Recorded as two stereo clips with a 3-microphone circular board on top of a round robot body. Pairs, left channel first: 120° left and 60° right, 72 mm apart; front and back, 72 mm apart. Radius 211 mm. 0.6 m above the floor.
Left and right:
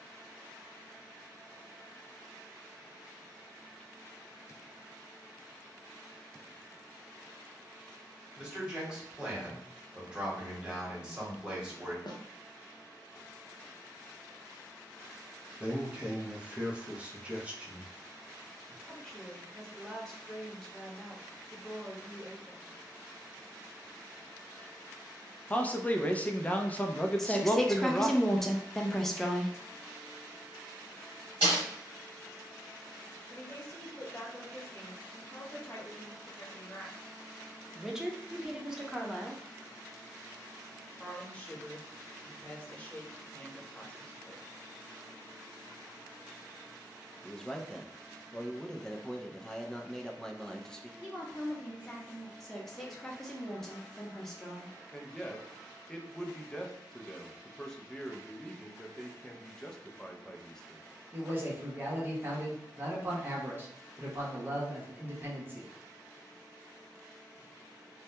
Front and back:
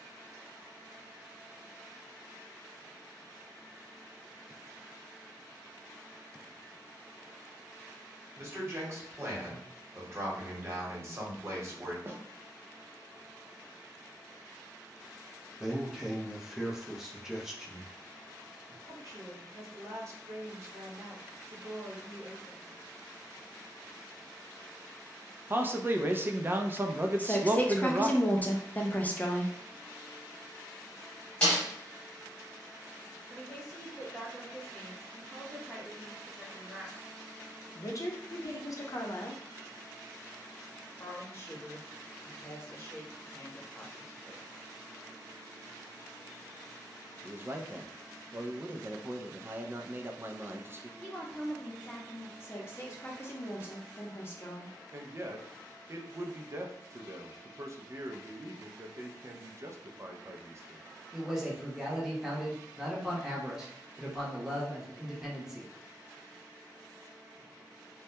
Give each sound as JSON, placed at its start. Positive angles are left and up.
{"t": 8.4, "sound": "a man speaking", "azimuth_deg": -135, "distance_m": 1.2}
{"t": 12.1, "sound": "a snare drum", "azimuth_deg": 125, "distance_m": 0.6}
{"t": 15.6, "sound": "a man speaking", "azimuth_deg": -105, "distance_m": 0.8}
{"t": 18.9, "sound": "a woman speaking", "azimuth_deg": -155, "distance_m": 1.1}
{"t": 25.5, "sound": "a man speaking", "azimuth_deg": 165, "distance_m": 0.5}
{"t": 27.2, "sound": "a woman speaking", "azimuth_deg": 40, "distance_m": 0.6}
{"t": 31.4, "sound": "a snare drum", "azimuth_deg": -75, "distance_m": 0.7}
{"t": 33.3, "sound": "a woman speaking", "azimuth_deg": 95, "distance_m": 1.3}
{"t": 37.8, "sound": "a woman speaking", "azimuth_deg": 20, "distance_m": 0.7}
{"t": 41.0, "sound": "a woman speaking", "azimuth_deg": 50, "distance_m": 1.0}
{"t": 47.2, "sound": "a man speaking", "azimuth_deg": -170, "distance_m": 0.6}
{"t": 51.0, "sound": "a woman speaking", "azimuth_deg": 65, "distance_m": 0.9}
{"t": 52.4, "sound": "a woman speaking", "azimuth_deg": 35, "distance_m": 0.8}
{"t": 54.9, "sound": "a man speaking", "azimuth_deg": -165, "distance_m": 0.6}
{"t": 61.1, "sound": "a man speaking", "azimuth_deg": -100, "distance_m": 1.1}